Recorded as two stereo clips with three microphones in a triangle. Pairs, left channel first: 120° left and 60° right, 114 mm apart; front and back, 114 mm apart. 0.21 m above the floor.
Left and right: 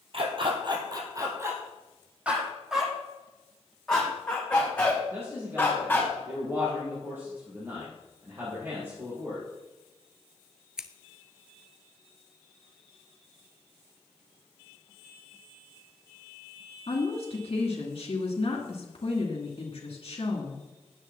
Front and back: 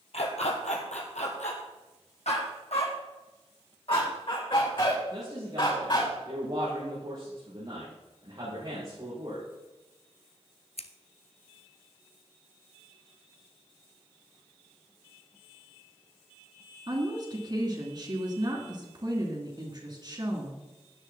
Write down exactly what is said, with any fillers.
Just as Agape, they were watering the horses for the night and had their hands full of work. On most occasions, she was not disappointed in the interest shown.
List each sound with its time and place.
0.1 s a dog barking: 25° right, 2.5 m; by 6.1 s 45° left, 6.5 m
5.1 s a man speaking: 130° right, 6.5 m
10.8 s scissors: 25° left, 0.9 m
16.9 s a woman speaking: 140° left, 2.5 m